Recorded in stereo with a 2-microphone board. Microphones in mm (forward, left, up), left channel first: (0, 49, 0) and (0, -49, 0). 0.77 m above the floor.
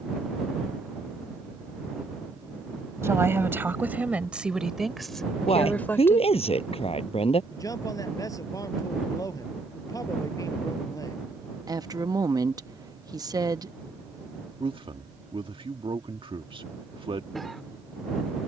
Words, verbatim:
Shall I have a talk with him and see what he thinks? Why, who is it? Cried Brenda. Jump on that mess of farm tools below him. He'll probably gain a broken leg. After a moment, he said, Ruthven, with a few broken troops, fled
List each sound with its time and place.
3.0 s a woman speaking: 25° right (ahead or behind); by 6.3 s 30° left (ahead or behind)
5.5 s a woman speaking: 85° left
7.5 s a man speaking: 35° left (ahead or behind)
11.7 s a woman speaking: 40° right (ahead or behind)
14.6 s a man speaking: 60° right (ahead or behind)
17.3 s a cough: centre (ahead or behind)